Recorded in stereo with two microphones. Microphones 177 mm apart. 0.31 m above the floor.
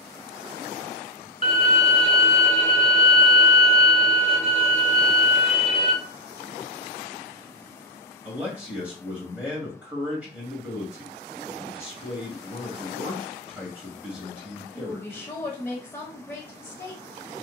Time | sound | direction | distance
1.4 | a violin | 30° left (ahead or behind) | 0.7 m
8.2 | a man speaking | 5° right (ahead or behind) | 2 m
14.7 | a woman speaking | 10° left (ahead or behind) | 0.9 m